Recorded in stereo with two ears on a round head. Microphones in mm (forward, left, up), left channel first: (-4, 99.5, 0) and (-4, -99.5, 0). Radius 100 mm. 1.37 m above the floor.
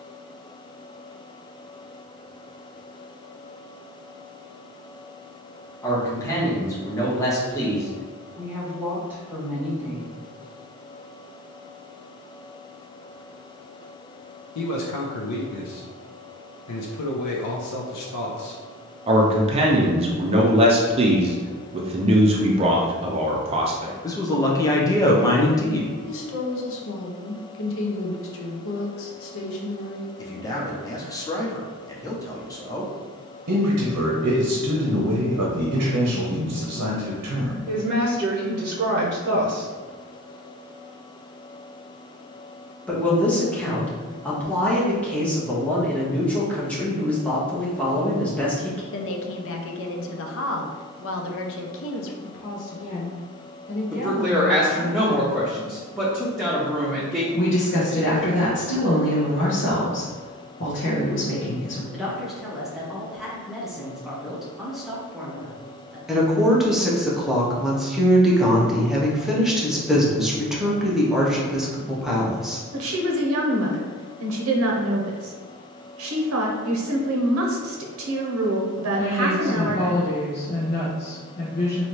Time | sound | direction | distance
5.8 | a man speaking | 15° left (ahead or behind) | 1.2 m
8.4 | a woman speaking | 10° right (ahead or behind) | 1.6 m
14.6 | a man speaking | 80° left | 0.6 m
19.1 | a man speaking | 25° right (ahead or behind) | 0.5 m
24.0 | a man speaking | 15° left (ahead or behind) | 0.8 m
26.1 | a woman speaking | 65° left (ahead or behind) | 0.8 m
30.2 | a man speaking | 15° left (ahead or behind) | 0.7 m
33.5 | a man speaking | 80° right | 0.9 m
37.7 | a woman speaking | 40° right (ahead or behind) | 0.7 m
42.9 | a man speaking | 5° left (ahead or behind) | 1.2 m
48.9 | a woman speaking | 60° left (ahead or behind) | 0.6 m
52.2 | a woman speaking | 35° left (ahead or behind) | 0.8 m
53.9 | a man speaking | centre (ahead or behind) | 0.6 m
57.3 | a woman speaking | 55° left (ahead or behind) | 1.0 m
61.9 | a woman speaking | centre (ahead or behind) | 0.9 m
66.1 | a woman speaking | centre (ahead or behind) | 0.9 m
72.7 | a woman speaking | 70° right (ahead or behind) | 0.9 m
79.0 | a woman speaking | 45° left (ahead or behind) | 0.9 m